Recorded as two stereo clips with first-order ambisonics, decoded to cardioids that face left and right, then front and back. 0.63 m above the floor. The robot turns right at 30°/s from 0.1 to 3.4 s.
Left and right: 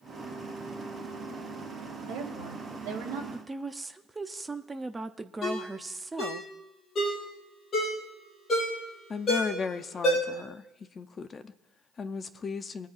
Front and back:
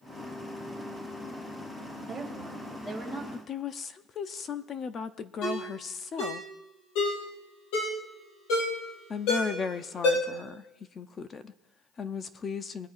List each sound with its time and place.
2.0 s a woman speaking: 105° right, 3.5 m; by 3.2 s 70° right, 3.5 m
3.3 s a woman speaking: 20° right, 0.6 m
5.4 s a ringtone: 20° left, 8.5 m
9.1 s a woman speaking: 45° left, 0.6 m